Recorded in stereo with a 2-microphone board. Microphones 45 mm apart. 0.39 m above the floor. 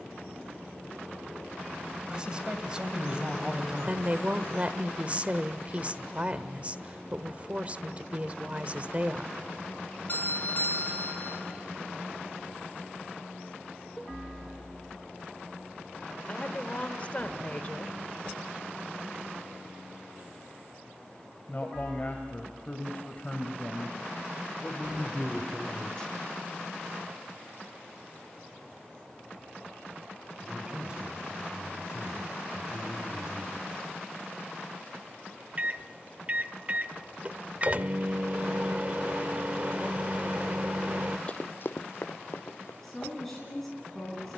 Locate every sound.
2.1 s a man speaking: 20° right (ahead or behind), 2.5 m
3.9 s a woman speaking: 30° right (ahead or behind), 1.0 m
10.1 s a doorbell: 45° left (ahead or behind), 5.5 m
16.3 s a woman speaking: 30° left (ahead or behind), 1.1 m
21.5 s a man speaking: 30° left (ahead or behind), 1.7 m
24.6 s a man speaking: 20° left (ahead or behind), 1.3 m
30.4 s a man speaking: 15° right (ahead or behind), 3.5 m
35.6 s a microwave: 35° right (ahead or behind), 0.8 m
41.3 s running footsteps: 30° left (ahead or behind), 0.5 m; by 42.7 s 75° left (ahead or behind), 1.7 m
42.8 s a woman speaking: 10° left (ahead or behind), 4 m